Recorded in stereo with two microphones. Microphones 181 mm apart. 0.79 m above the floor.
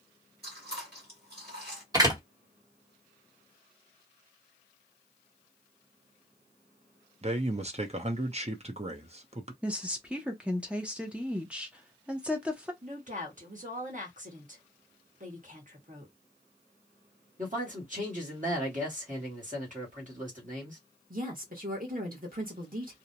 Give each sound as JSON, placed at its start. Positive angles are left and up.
{"t": 0.4, "sound": "chewing", "side_deg": -65, "distance_m": 1.4}
{"t": 1.9, "sound": "a door slam", "side_deg": -20, "distance_m": 1.0}
{"t": 7.2, "sound": "a man speaking", "side_deg": -35, "distance_m": 0.6}
{"t": 9.6, "sound": "a woman speaking", "side_deg": -5, "distance_m": 0.6}
{"t": 12.8, "sound": "a woman speaking", "side_deg": -45, "distance_m": 1.2}
{"t": 17.4, "sound": "a man speaking", "side_deg": -45, "distance_m": 1.5}
{"t": 21.1, "sound": "a woman speaking", "side_deg": -50, "distance_m": 1.1}